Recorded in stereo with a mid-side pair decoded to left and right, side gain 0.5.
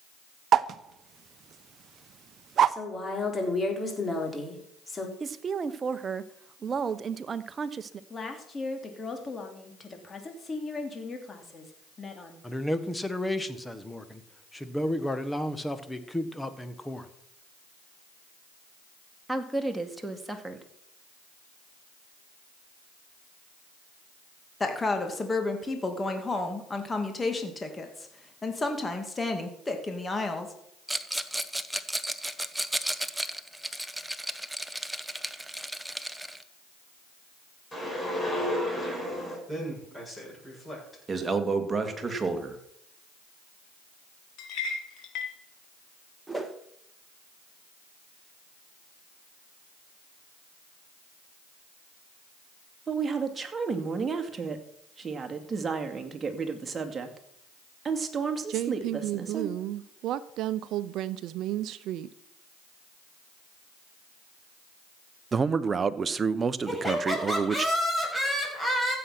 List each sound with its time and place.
0.5 s a whoosh: 50° right, 0.8 m
2.7 s a woman speaking: 25° left, 4 m
5.2 s a woman speaking: 35° right, 1.0 m
8.1 s a woman speaking: 30° left, 3.5 m
12.4 s a man speaking: 10° left, 1.5 m
19.3 s a woman speaking: 5° right, 2 m
24.6 s a woman speaking: 20° left, 2.5 m
30.9 s a rattle: 5° right, 1.0 m
37.7 s a whoosh: 15° left, 8 m
39.5 s a man speaking: 10° left, 8 m
41.1 s a man speaking: 20° right, 2.5 m
44.4 s a clink: 70° left, 3 m
46.3 s a whoosh: 10° right, 1.9 m
52.9 s a woman speaking: 30° right, 2 m
58.5 s a woman speaking: 70° right, 0.7 m
65.3 s a man speaking: 30° right, 0.8 m
66.7 s laughter: 5° left, 8 m